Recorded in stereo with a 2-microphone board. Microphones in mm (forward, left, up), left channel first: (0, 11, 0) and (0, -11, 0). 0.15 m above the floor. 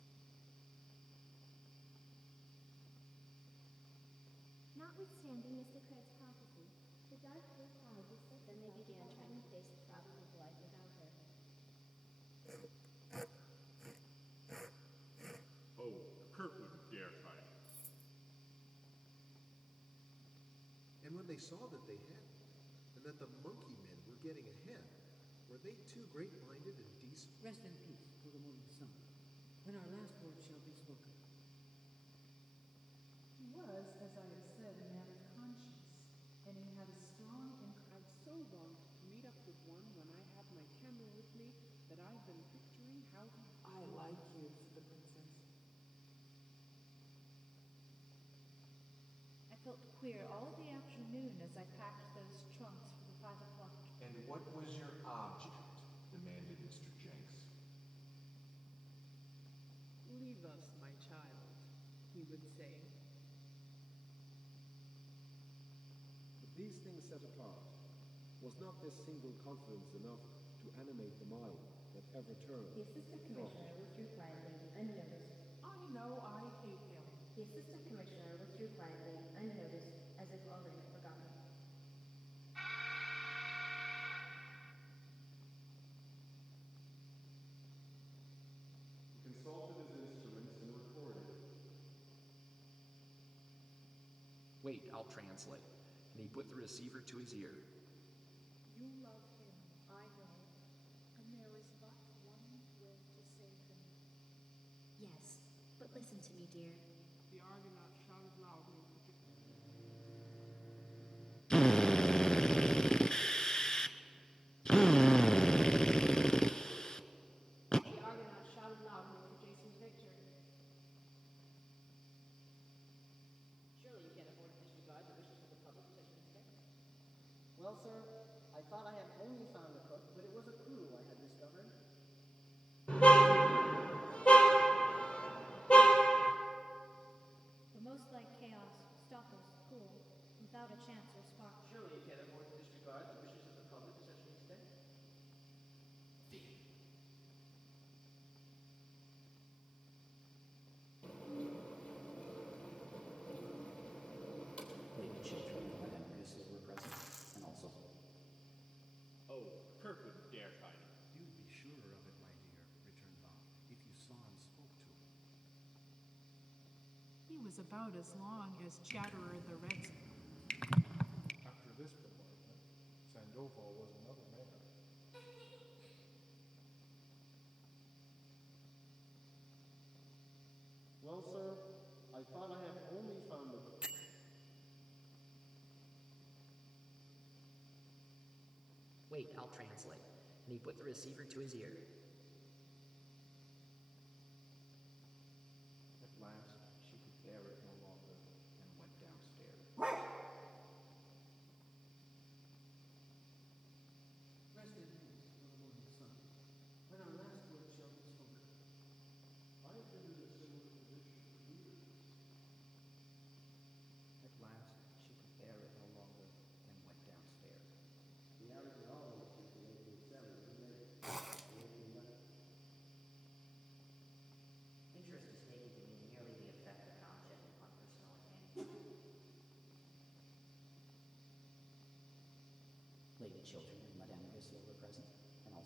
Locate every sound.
4.8 s a woman speaking: 20° right (ahead or behind), 1.3 m; by 9.5 s 60° left (ahead or behind), 4 m
8.5 s a woman speaking: 15° left (ahead or behind), 3.5 m
12.4 s sawing: 15° left (ahead or behind), 0.6 m
15.8 s a man speaking: 35° left (ahead or behind), 1.8 m
17.6 s keys jangling: 15° left (ahead or behind), 1.0 m
21.0 s a man speaking: centre (ahead or behind), 1.5 m
27.4 s a man speaking: 45° right (ahead or behind), 3 m
33.4 s a woman speaking: 25° right (ahead or behind), 5 m
37.9 s a woman speaking: 60° right (ahead or behind), 2.5 m
43.6 s a woman speaking: 70° left (ahead or behind), 3.5 m
49.5 s a woman speaking: 30° right (ahead or behind), 3.5 m
54.0 s a man speaking: 45° left (ahead or behind), 5 m
60.0 s a woman speaking: 50° right (ahead or behind), 2 m
66.4 s a man speaking: 55° right (ahead or behind), 2.5 m
72.8 s a woman speaking: 20° left (ahead or behind), 3 m
75.6 s a woman speaking: 10° right (ahead or behind), 5.5 m
77.4 s a woman speaking: 60° left (ahead or behind), 6.5 m
82.5 s an alarm: 10° left (ahead or behind), 1.4 m
89.1 s a man speaking: 5° left (ahead or behind), 7.5 m
94.6 s a man speaking: 20° right (ahead or behind), 1.7 m
98.7 s a woman speaking: 30° right (ahead or behind), 3 m
105.0 s a woman speaking: 35° left (ahead or behind), 1.8 m
107.3 s a woman speaking: 15° left (ahead or behind), 1.5 m
109.2 s a microwave: 30° left (ahead or behind), 2.5 m
111.5 s a drill: 35° left (ahead or behind), 0.8 m
117.9 s a woman speaking: 55° left (ahead or behind), 5.5 m
123.8 s a man speaking: 45° right (ahead or behind), 4 m
127.6 s a man speaking: 25° right (ahead or behind), 5.5 m
132.9 s a car horn: 70° left (ahead or behind), 2 m
137.7 s a woman speaking: 10° right (ahead or behind), 3.5 m
141.6 s a man speaking: 45° left (ahead or behind), 8.5 m
146.2 s whispering: 10° right (ahead or behind), 4.5 m
151.0 s dishes clattering: 75° left (ahead or behind), 3.5 m
155.0 s a man speaking: 10° right (ahead or behind), 7.5 m
156.8 s a dropped coin: 10° right (ahead or behind), 1.0 m
159.3 s a man speaking: 50° left (ahead or behind), 3 m
161.1 s a man speaking: 5° right (ahead or behind), 3 m
167.3 s a woman speaking: 20° right (ahead or behind), 1.1 m
168.9 s dripping: 40° left (ahead or behind), 0.5 m
171.4 s a man speaking: 25° left (ahead or behind), 3 m
175.1 s a giggle: 10° left (ahead or behind), 9.5 m
181.0 s a man speaking: 30° right (ahead or behind), 4.5 m
183.8 s a bell: 45° right (ahead or behind), 1.2 m
189.1 s a man speaking: 30° right (ahead or behind), 2 m
196.0 s a man speaking: 40° left (ahead or behind), 3.5 m
199.8 s a dog barking: 50° right (ahead or behind), 3.5 m
204.5 s a man speaking: 60° left (ahead or behind), 7.5 m
209.6 s a man speaking: 25° left (ahead or behind), 6.5 m
214.2 s a man speaking: 5° right (ahead or behind), 4 m
218.4 s a man speaking: 65° left (ahead or behind), 5.5 m
221.0 s a zipper: 10° right (ahead or behind), 0.8 m
224.9 s a man speaking: 45° left (ahead or behind), 8 m
228.6 s a whoosh: 5° left (ahead or behind), 4.5 m
233.2 s a man speaking: 15° left (ahead or behind), 5 m